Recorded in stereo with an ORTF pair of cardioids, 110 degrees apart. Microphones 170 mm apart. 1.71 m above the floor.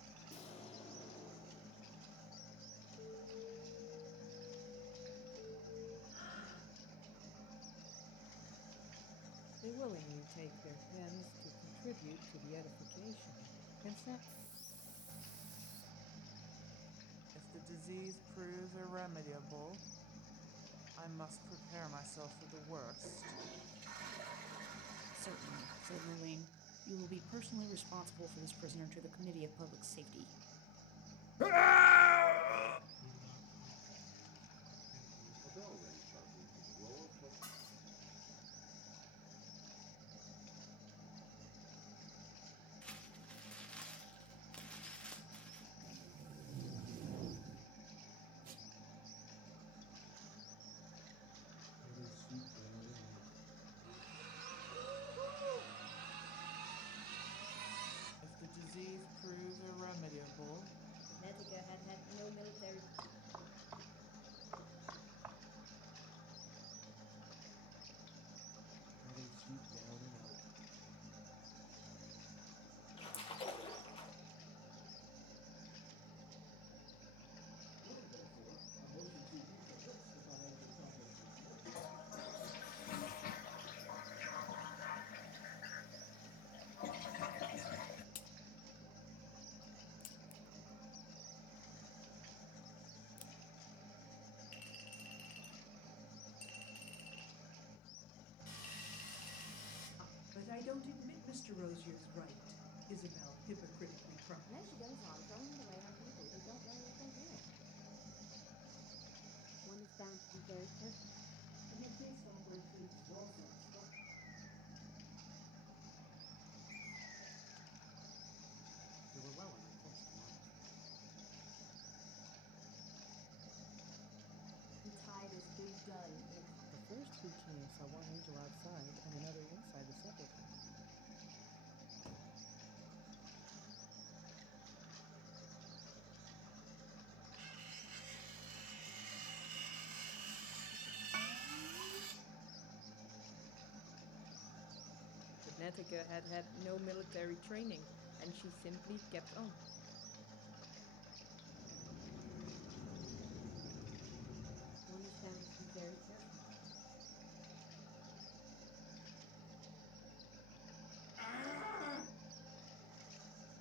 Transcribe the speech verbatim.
They willingly take their pens to contribute to the edification and sent. If the disease proves irremediable, I must prepare myself for the worst. Certainly, said Ruane. You will be personally responsible for this prisoner to the Committee of Public Safety. If the disease proves irremediable, Netica had had no military. How they shoot down and out. But I don't admit Mister Rozier's right, Isabel hypocritically cried. And then she goes on throwing away on people who don't know what they're doing. One is bound to be very careful. And if they somewhere things also stop. They were well on their course to Mars. The tide is big done. The first two teams saw one angel outside and another inside the sepulchre. But Netica had had no military training, and she simply kept on. One is bound to be very careful.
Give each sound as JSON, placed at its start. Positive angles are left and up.
{"t": 0.3, "sound": "an explosion", "azimuth_deg": 35, "distance_m": 1.2}
{"t": 3.0, "sound": "an alarm", "azimuth_deg": 70, "distance_m": 2.5}
{"t": 6.1, "sound": "breathing", "azimuth_deg": 55, "distance_m": 5.0}
{"t": 9.6, "sound": "a man speaking", "azimuth_deg": 50, "distance_m": 0.5}
{"t": 14.3, "sound": "a hiss", "azimuth_deg": -25, "distance_m": 3.0}
{"t": 17.4, "sound": "a woman speaking", "azimuth_deg": -15, "distance_m": 0.6}
{"t": 23.0, "sound": "a toilet flushing", "azimuth_deg": -60, "distance_m": 2.5}
{"t": 25.1, "sound": "a woman speaking", "azimuth_deg": -45, "distance_m": 0.7}
{"t": 31.4, "sound": "a scream", "azimuth_deg": 70, "distance_m": 0.7}
{"t": 33.0, "sound": "a man speaking", "azimuth_deg": 65, "distance_m": 6.5}
{"t": 35.4, "sound": "a man speaking", "azimuth_deg": -15, "distance_m": 2.5}
{"t": 37.4, "sound": "dishes clattering", "azimuth_deg": 20, "distance_m": 3.0}
{"t": 42.8, "sound": "crumpling", "azimuth_deg": 5, "distance_m": 2.0}
{"t": 45.8, "sound": "tape being pulled", "azimuth_deg": -60, "distance_m": 1.2}
{"t": 51.8, "sound": "a man speaking", "azimuth_deg": 45, "distance_m": 4.0}
{"t": 53.8, "sound": "a splash", "azimuth_deg": -65, "distance_m": 1.9}
{"t": 58.2, "sound": "a woman speaking", "azimuth_deg": 40, "distance_m": 1.1}
{"t": 61.1, "sound": "a woman speaking", "azimuth_deg": 45, "distance_m": 1.6}
{"t": 63.0, "sound": "knocking", "azimuth_deg": -15, "distance_m": 4.0}
{"t": 69.0, "sound": "a man speaking", "azimuth_deg": 5, "distance_m": 1.1}
{"t": 73.0, "sound": "a splash", "azimuth_deg": 30, "distance_m": 1.9}
{"t": 77.8, "sound": "a man speaking", "azimuth_deg": 70, "distance_m": 4.5}
{"t": 81.7, "sound": "a toilet flushing", "azimuth_deg": 60, "distance_m": 0.7}
{"t": 88.2, "sound": "a crack", "azimuth_deg": 55, "distance_m": 0.7}
{"t": 94.5, "sound": "a clink", "azimuth_deg": 55, "distance_m": 5.0}
{"t": 98.5, "sound": "sawing", "azimuth_deg": 70, "distance_m": 5.0}
{"t": 100.0, "sound": "a woman speaking", "azimuth_deg": 70, "distance_m": 2.0}
{"t": 104.5, "sound": "a woman speaking", "azimuth_deg": 10, "distance_m": 1.2}
{"t": 109.7, "sound": "a woman speaking", "azimuth_deg": 20, "distance_m": 0.6}
{"t": 111.7, "sound": "a woman speaking", "azimuth_deg": 60, "distance_m": 5.0}
{"t": 113.9, "sound": "a bird", "azimuth_deg": 20, "distance_m": 3.0}
{"t": 119.1, "sound": "a man speaking", "azimuth_deg": 20, "distance_m": 1.4}
{"t": 124.8, "sound": "a woman speaking", "azimuth_deg": 10, "distance_m": 3.0}
{"t": 126.7, "sound": "a man speaking", "azimuth_deg": -30, "distance_m": 0.8}
{"t": 132.0, "sound": "a drawer", "azimuth_deg": 35, "distance_m": 2.5}
{"t": 137.4, "sound": "cutlery clinking", "azimuth_deg": -55, "distance_m": 2.5}
{"t": 141.1, "sound": "a bell", "azimuth_deg": -70, "distance_m": 1.7}
{"t": 145.4, "sound": "a woman speaking", "azimuth_deg": 65, "distance_m": 0.5}
{"t": 151.5, "sound": "a sliding door", "azimuth_deg": 50, "distance_m": 0.8}
{"t": 154.9, "sound": "a woman speaking", "azimuth_deg": 30, "distance_m": 1.3}
{"t": 161.2, "sound": "a shout", "azimuth_deg": 65, "distance_m": 5.0}